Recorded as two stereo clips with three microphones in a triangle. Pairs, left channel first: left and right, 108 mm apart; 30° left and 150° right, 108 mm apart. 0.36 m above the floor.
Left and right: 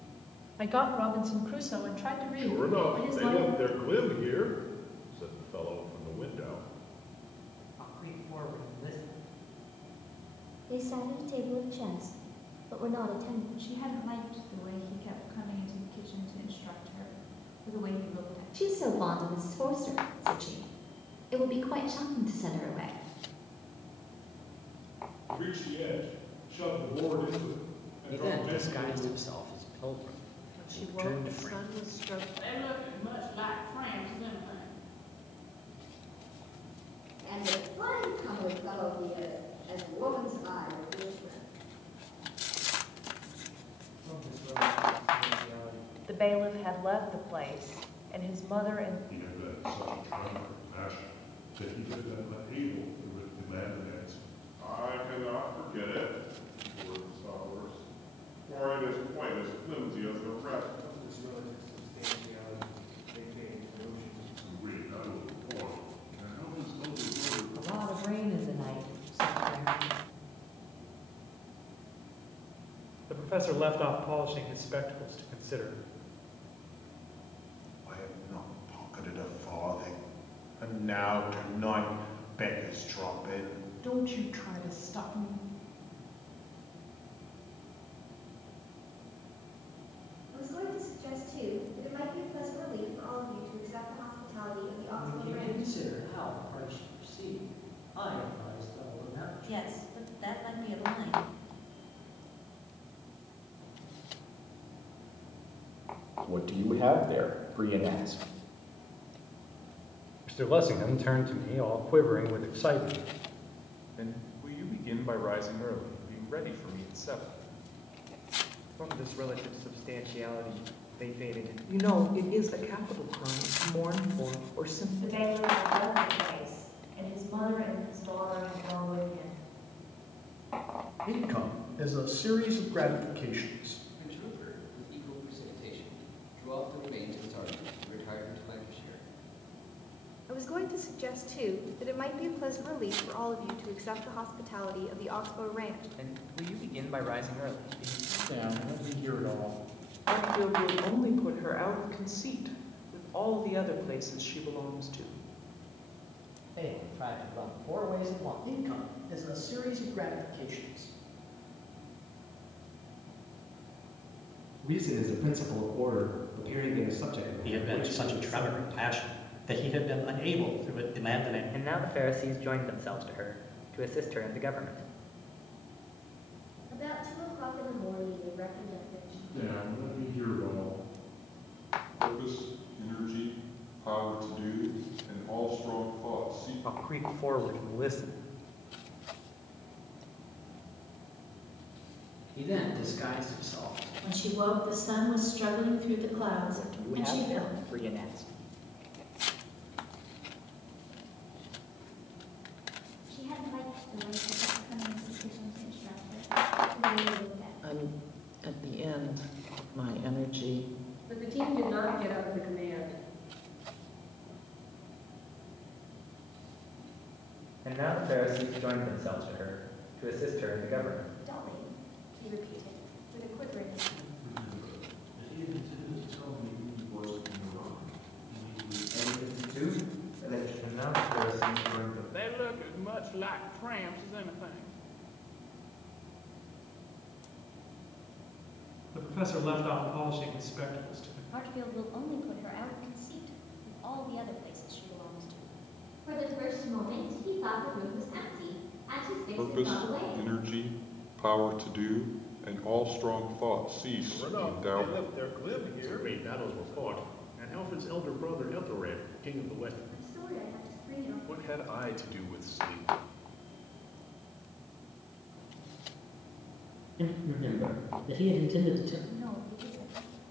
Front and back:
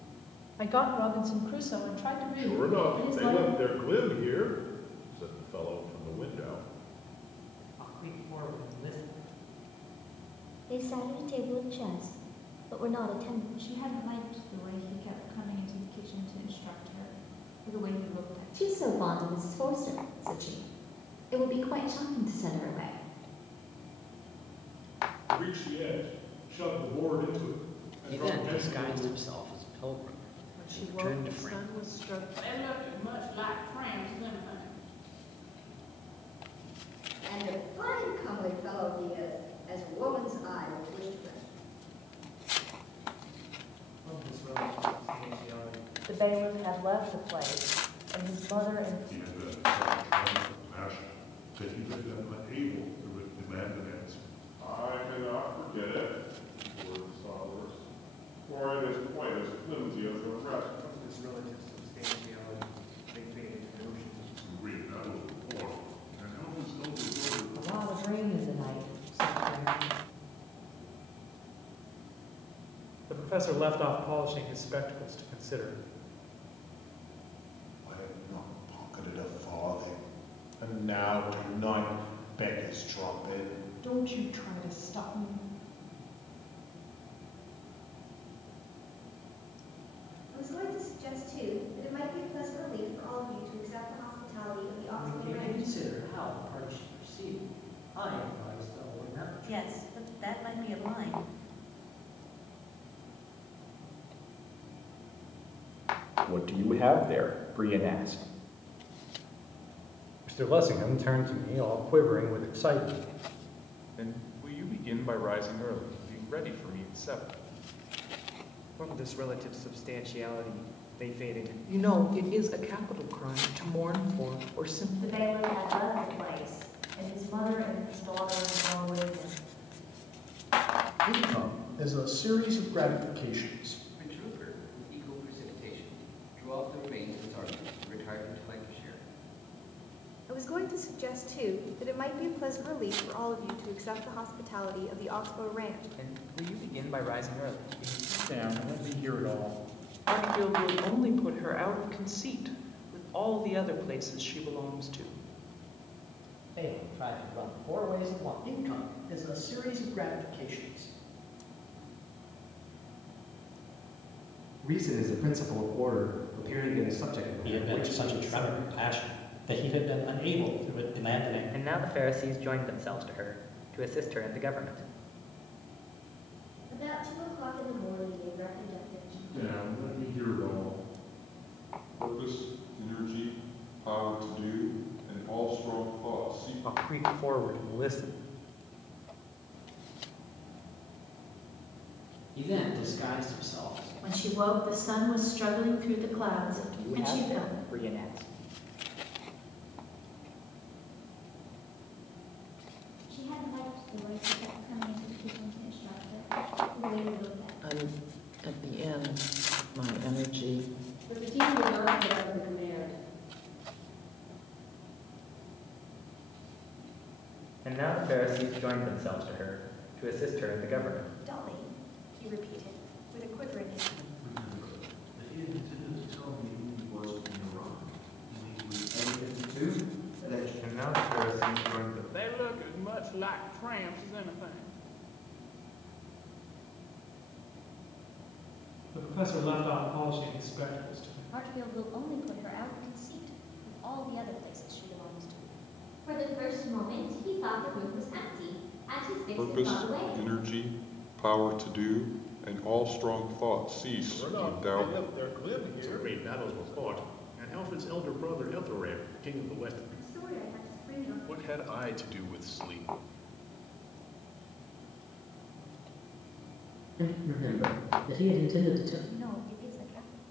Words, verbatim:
I got Robinson Crusoe and tried to read. Sure enough, they left their glim here, said the fellow from the window. I'll creep forward and listen. They sat at a table of chess, but were not attending. She hadn't liked the way he kept coming into the kitchen to instruct her, or the way he looked at her. She's so fond of Missus Forster, said she. It will be quite shocking to send her away. Reached the edge, shoved the board into it. He then disguised himself as a pilgrim. When she woke, the sun was struck. They looked much like tramps, didn't they? And a fine colored fellow he is, as a woman's eye will be with. The bailiff had left the place, and his mother and he had been such a passion that he had been unable to demand an answer. I cannot forget it, word scholars, for it is quite as flimsy as the rest. This relative substantiality, they created notions. Read that little report, and how was those a lot of rain in the night, said Clarence. The professor left off polishing his spectacles to consider. I have not pocketed a farthing, and now tonight beggars drop in. Don't you try to stop me. I was going to suggest, too, that it might be a pleasant relief for all of you to accept the hospitality of the Oxford Range. We can consider how hard she proceeded. I advised all of that. Yes, but that led me a line. What do you have there? Brian asked. Mister Lessingham turned to me, all quivering with excitement. Then will you begin by rising early and being ready for me at seven? From this relative substantiality, they faded. You know, it is a capital crime to mourn for or simply. The bailiff had left the place, and his mother and his daughter had gone with him. Income is a series of gratifications. Prince Rupert, with equal precipitation, drew off the remains of his argument and retired into Lancashire. I was going to suggest, too, that it might be a pleasant relief for all of you to accept the hospitality of the Oxbow Ranch. And will you begin by rising early? Sam, I won't be here at all. Garfield will only put her out of conceit with all the other places she belongs to. They tried to run four ways at once. Income is a series of gratifications. Reason is the principle of order appearing in the subject. He had been in such a tremor of passion that he had been unable to demand an. And now the Pharisees joined themselves to her to assist her in the government. About two o'clock in the morning, they reckoned up. Down, let me hear it all. Purpose, energy, power to do, and all strong thoughts. See, I'll creep forward and listen. He then disguised himself. When she woke, the sun was struggling through the clouds, and she felt. Brian asked. She hadn't liked the way she kept coming into the kitchen to instruct her, the way he looked at her. I'm at the end of my energy. But the team did not get up the command. And now the Pharisees joined themselves to her to assist her in the government. Dolly, he repeated, with a quivering hand. Remember that he had intended to tell me who was in Iran. eight fifty-two? And now the Pharisees joined them. They look as much like tramps as anything. The professor left off polishing his spectacles to me. Hartfield will only put her out of conceit with all the other places she belongs to. For the first moment, he thought the room was empty, and his face had gone away. Purpose, energy, power to do, and all strong thoughts cease to doubt. They left their glim here. Some great battles were fought, and Alfred's elder brother Ethelred, king of the West. The sword I had to spring on. What had I to do with sleep? Remember that he had intended to tell. No, it isn't.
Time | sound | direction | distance
0.6 | a woman speaking | 10° right | 1.1 m
2.4 | a man speaking | 50° left | 1.2 m
7.8 | a man speaking | 45° left | 2 m
10.7 | a woman speaking | 45° right | 1.3 m
13.5 | a woman speaking | 60° left | 2.5 m
18.5 | a woman speaking | 20° left | 1.3 m
25.3 | a man speaking | 85° left | 3 m
28.1 | a man speaking | 140° left | 1.1 m
30.6 | a woman speaking | 60° left | 1.2 m
32.4 | a woman speaking | 65° left | 4 m
37.3 | a woman speaking | 55° right | 5 m
44.0 | a man speaking | 85° right | 4 m
46.1 | a woman speaking | 170° right | 1.1 m
49.1 | a man speaking | 105° left | 4 m
54.6 | a man speaking | straight ahead | 4 m
60.8 | a man speaking | 65° right | 4 m
64.4 | a man speaking | 55° right | 5 m
67.5 | a woman speaking | 5° right | 1.5 m
73.1 | a man speaking | 135° right | 1.1 m
77.9 | a man speaking | 20° left | 1.7 m
83.8 | a woman speaking | 25° left | 2.5 m
90.3 | a woman speaking | 35° right | 5 m
94.9 | a man speaking | 85° left | 2.5 m
99.5 | a woman speaking | 95° left | 2 m
106.3 | a man speaking | 80° right | 1.2 m
110.3 | a man speaking | 160° left | 1.1 m
114.0 | a man speaking | 95° left | 1.1 m
118.8 | a man speaking | 55° right | 1.1 m
121.7 | a woman speaking | 140° left | 1.0 m
125.0 | a woman speaking | 90° right | 3.5 m
131.1 | a man speaking | 150° right | 1.2 m
134.0 | a man speaking | 100° left | 2.5 m
140.3 | a woman speaking | 45° left | 0.9 m
146.0 | a man speaking | 20° right | 1.0 m
148.1 | a man speaking | 90° right | 1.4 m
150.1 | a woman speaking | 125° left | 1.2 m
156.6 | a man speaking | 125° right | 1.4 m
158.4 | a man speaking | 35° right | 3 m
164.6 | a man speaking | 100° right | 2.5 m
167.4 | a man speaking | 10° left | 2.0 m
171.5 | a man speaking | 145° left | 1.0 m
176.7 | a woman speaking | 30° left | 5 m
179.1 | a man speaking | 70° left | 4 m
182.0 | a man speaking | 45° left | 2 m
186.6 | a man speaking | 55° left | 1.0 m
192.3 | a man speaking | 30° left | 4.5 m
194.0 | a woman speaking | 75° right | 3 m
196.5 | a man speaking | 10° right | 1.3 m
203.0 | a woman speaking | straight ahead | 5.5 m
207.6 | a woman speaking | 120° right | 0.8 m
211.1 | a woman speaking | 5° right | 4.5 m
217.7 | a man speaking | 65° right | 1.5 m
221.2 | a woman speaking | 120° left | 2.0 m
223.9 | a man speaking | 80° right | 4.5 m
228.9 | a man speaking | 35° left | 5 m
230.6 | a man speaking | 105° left | 2 m
232.1 | a woman speaking | 50° left | 0.9 m
238.9 | a man speaking | 5° left | 2.5 m
241.3 | a woman speaking | 70° left | 1.6 m
246.1 | a woman speaking | 40° right | 4 m
249.4 | a man speaking | 35° right | 0.8 m
254.0 | a man speaking | 50° left | 1.2 m
255.8 | a man speaking | 135° left | 1.4 m
259.9 | a woman speaking | 40° right | 3.5 m
261.3 | a man speaking | 120° left | 1.0 m
267.0 | a man speaking | 95° right | 4 m
269.1 | a woman speaking | 40° right | 2 m